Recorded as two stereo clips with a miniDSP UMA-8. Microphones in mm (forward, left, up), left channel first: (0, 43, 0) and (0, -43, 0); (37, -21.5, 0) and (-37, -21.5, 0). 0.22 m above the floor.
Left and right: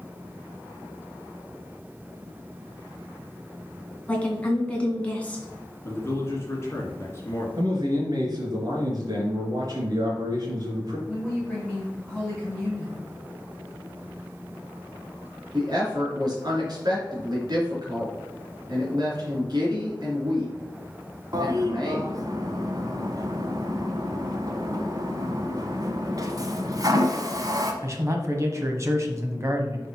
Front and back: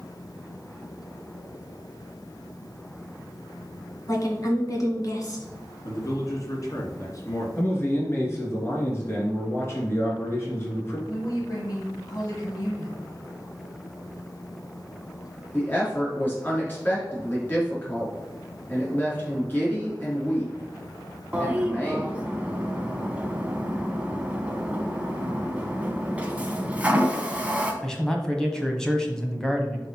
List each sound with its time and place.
4.1 s a woman speaking: 20° left, 2.0 m
5.8 s a man speaking: 35° left, 2.5 m
7.6 s a man speaking: 55° right, 3 m
11.1 s a woman speaking: 5° left, 2 m
15.5 s a woman speaking: 60° right, 3 m
21.3 s a toilet flushing: 110° right, 1.0 m
27.8 s a man speaking: 75° right, 1.1 m